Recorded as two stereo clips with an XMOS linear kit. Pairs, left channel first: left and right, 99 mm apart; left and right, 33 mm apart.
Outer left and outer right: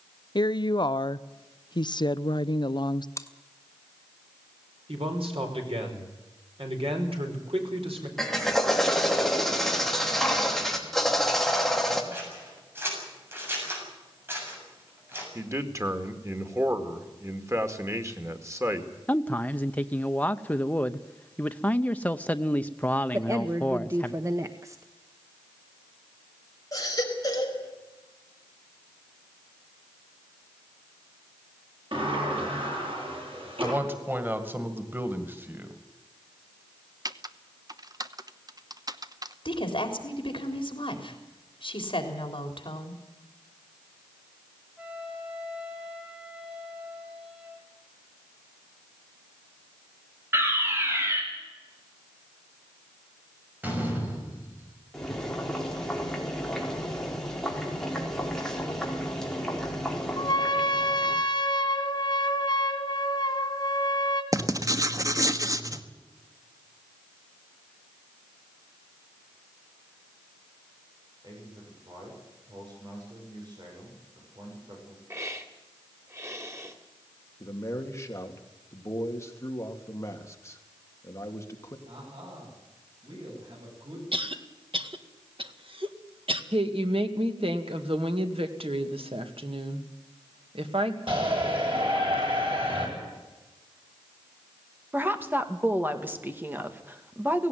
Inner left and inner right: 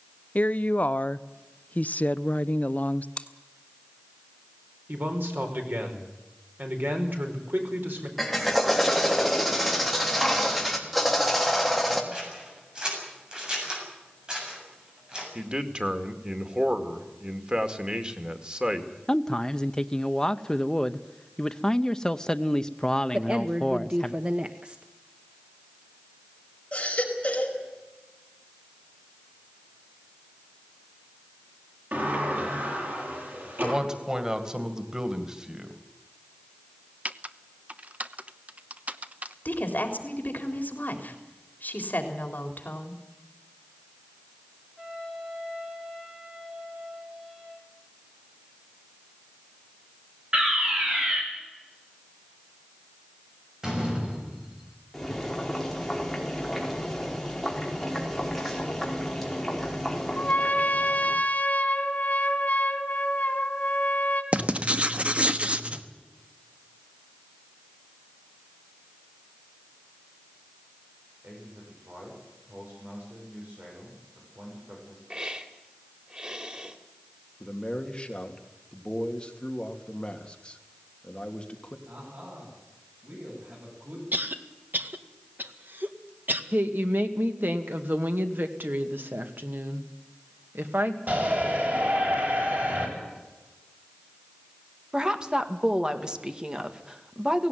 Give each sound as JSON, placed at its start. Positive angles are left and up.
{"t": 0.3, "sound": "a woman speaking", "side_deg": 50, "distance_m": 0.6}
{"t": 3.2, "sound": "chewing", "side_deg": 30, "distance_m": 1.4}
{"t": 4.9, "sound": "a man speaking", "side_deg": -80, "distance_m": 5.0}
{"t": 8.2, "sound": "a drill", "side_deg": 5, "distance_m": 3.0}
{"t": 12.1, "sound": "scissors", "side_deg": -25, "distance_m": 7.0}
{"t": 15.3, "sound": "a man speaking", "side_deg": -30, "distance_m": 2.0}
{"t": 19.1, "sound": "a man speaking", "side_deg": 15, "distance_m": 0.6}
{"t": 23.1, "sound": "a woman speaking", "side_deg": -35, "distance_m": 1.0}
{"t": 26.7, "sound": "a baby crying", "side_deg": 40, "distance_m": 5.0}
{"t": 31.9, "sound": "a sliding door", "side_deg": -65, "distance_m": 9.5}
{"t": 33.6, "sound": "a man speaking", "side_deg": -20, "distance_m": 2.0}
{"t": 37.0, "sound": "typing on a keyboard", "side_deg": -45, "distance_m": 1.0}
{"t": 39.5, "sound": "a woman speaking", "side_deg": 60, "distance_m": 3.5}
{"t": 44.8, "sound": "a flute", "side_deg": -10, "distance_m": 4.0}
{"t": 50.3, "sound": "a fire alarm", "side_deg": -25, "distance_m": 5.0}
{"t": 53.6, "sound": "a door slam", "side_deg": -20, "distance_m": 5.5}
{"t": 54.9, "sound": "boiling", "side_deg": 5, "distance_m": 4.0}
{"t": 60.2, "sound": "a trumpet", "side_deg": 50, "distance_m": 2.5}
{"t": 64.3, "sound": "writing", "side_deg": -35, "distance_m": 1.2}
{"t": 71.2, "sound": "a man speaking", "side_deg": -50, "distance_m": 7.5}
{"t": 75.1, "sound": "a hiss", "side_deg": -30, "distance_m": 2.5}
{"t": 77.4, "sound": "a man speaking", "side_deg": 30, "distance_m": 2.5}
{"t": 81.9, "sound": "a man speaking", "side_deg": -75, "distance_m": 9.5}
{"t": 84.1, "sound": "a cough", "side_deg": -70, "distance_m": 1.9}
{"t": 86.5, "sound": "a woman speaking", "side_deg": -80, "distance_m": 2.0}
{"t": 91.1, "sound": "a shout", "side_deg": -65, "distance_m": 9.0}
{"t": 94.9, "sound": "a woman speaking", "side_deg": -20, "distance_m": 1.9}